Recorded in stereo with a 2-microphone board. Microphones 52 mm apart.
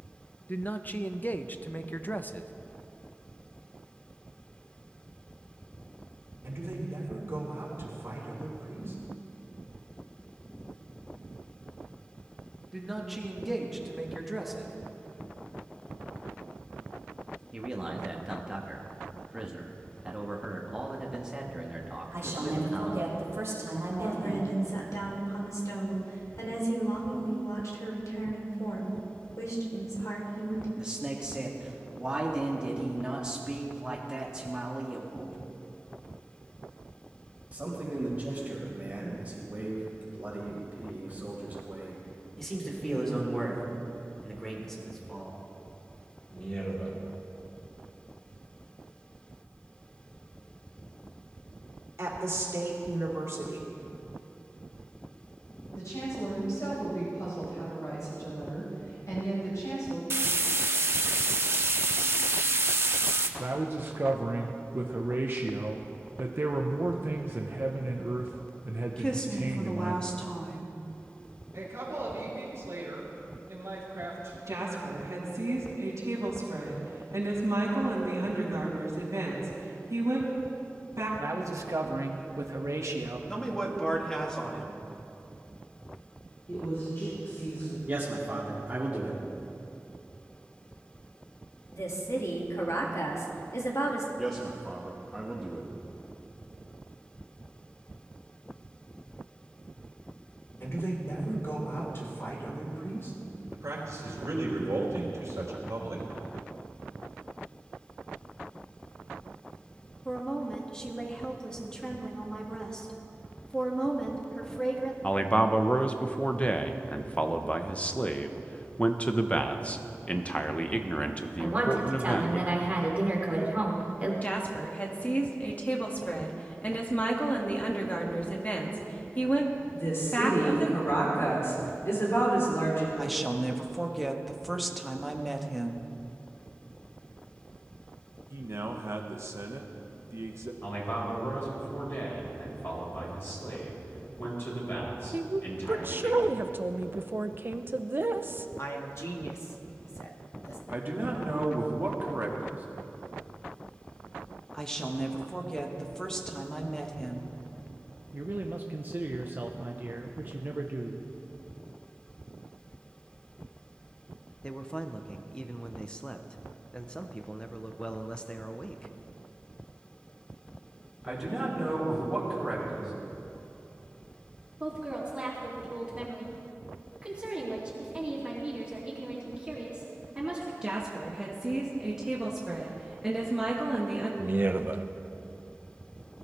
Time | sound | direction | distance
0.5 | a man speaking | 35° left (ahead or behind) | 0.6 m
6.4 | a man speaking | 50° right (ahead or behind) | 4.5 m
12.7 | a man speaking | 5° right (ahead or behind) | 1.5 m
17.5 | a man speaking | 15° right (ahead or behind) | 1.3 m
22.1 | a woman speaking | 55° right (ahead or behind) | 4 m
24.0 | a woman speaking | 80° left | 3.5 m
30.8 | a man speaking | 15° right (ahead or behind) | 2 m
37.5 | a man speaking | 30° right (ahead or behind) | 4.5 m
42.4 | a man speaking | 10° left (ahead or behind) | 3.5 m
46.3 | a man speaking | 20° left (ahead or behind) | 4.5 m
52.0 | a woman speaking | 65° right (ahead or behind) | 3 m
55.8 | a woman speaking | 80° left | 4.5 m
60.1 | frying | 50° right (ahead or behind) | 0.7 m
63.4 | a man speaking | 40° right (ahead or behind) | 0.8 m
69.0 | a woman speaking | 20° left (ahead or behind) | 2.5 m
71.5 | a woman speaking | 60° right (ahead or behind) | 3.5 m
74.5 | a woman speaking | 75° right (ahead or behind) | 4.5 m
81.2 | a man speaking | 75° right (ahead or behind) | 1.5 m
83.3 | a man speaking | 10° left (ahead or behind) | 2 m
86.5 | a woman speaking | 55° left (ahead or behind) | 3 m
87.9 | a man speaking | 30° right (ahead or behind) | 2.5 m
91.7 | a woman speaking | 65° left (ahead or behind) | 2.0 m
94.2 | a man speaking | 5° left (ahead or behind) | 1.5 m
100.6 | a man speaking | 55° left (ahead or behind) | 3.5 m
103.5 | a man speaking | 80° right | 3.5 m
110.0 | a woman speaking | 15° left (ahead or behind) | 1.8 m
115.0 | a man speaking | 25° left (ahead or behind) | 0.9 m
121.4 | a woman speaking | 25° right (ahead or behind) | 2.5 m
124.2 | a woman speaking | 25° left (ahead or behind) | 1.8 m
129.7 | a woman speaking | 55° left (ahead or behind) | 3.5 m
133.0 | a woman speaking | centre (ahead or behind) | 1.1 m
138.3 | a man speaking | 60° right (ahead or behind) | 1.1 m
140.6 | a man speaking | 45° left (ahead or behind) | 4.5 m
145.1 | a woman speaking | 40° right (ahead or behind) | 0.6 m
148.6 | a man speaking | 60° left (ahead or behind) | 1.6 m
150.7 | a man speaking | 40° right (ahead or behind) | 1.9 m
154.5 | a woman speaking | 15° left (ahead or behind) | 1.5 m
158.1 | a man speaking | 40° right (ahead or behind) | 0.8 m
164.4 | a man speaking | 20° left (ahead or behind) | 0.6 m
171.0 | a man speaking | 5° right (ahead or behind) | 5.5 m
174.6 | a woman speaking | 20° right (ahead or behind) | 2.5 m
180.6 | a woman speaking | 10° right (ahead or behind) | 1.4 m
184.2 | a man speaking | 40° right (ahead or behind) | 0.7 m